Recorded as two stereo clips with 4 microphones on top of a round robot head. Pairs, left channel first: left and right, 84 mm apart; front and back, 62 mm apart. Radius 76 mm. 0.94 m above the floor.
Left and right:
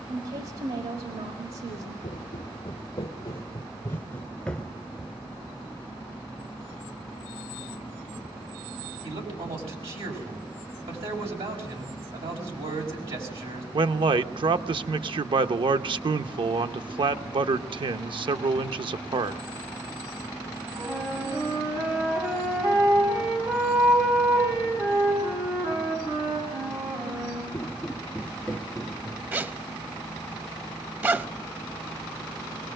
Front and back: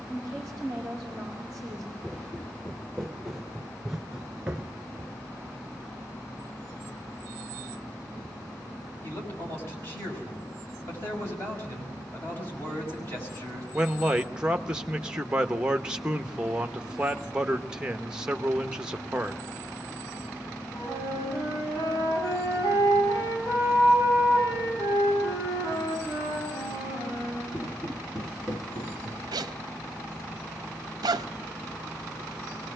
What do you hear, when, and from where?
0.1 s a woman speaking: 95° right, 2 m
2.0 s footsteps: 80° left, 1.7 m; by 5.1 s 145° right, 0.9 m
9.0 s a man speaking: 65° right, 6 m
13.7 s a man speaking: 105° right, 0.9 m
20.7 s a flute: 35° right, 7.5 m
27.5 s footsteps: 35° left, 1.1 m; by 29.2 s 40° right, 1.5 m
29.3 s a zipper: 160° right, 0.6 m